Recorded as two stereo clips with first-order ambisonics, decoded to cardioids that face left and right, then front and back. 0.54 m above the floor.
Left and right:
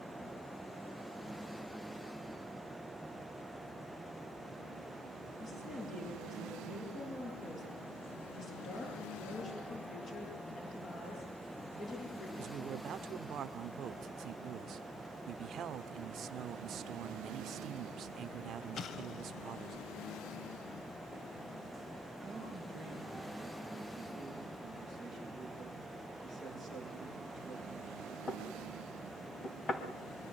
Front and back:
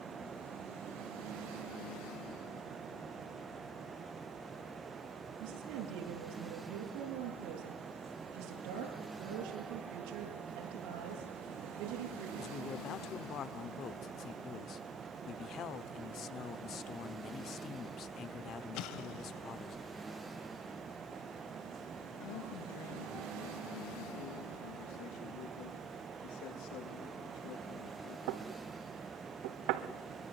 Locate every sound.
5.4 s a woman speaking: 155° left, 10 m
12.4 s a man speaking: 40° right, 1.1 m
18.8 s an explosion: 30° left, 0.7 m
22.2 s a man speaking: straight ahead, 9 m
28.3 s knocking: 165° left, 1.9 m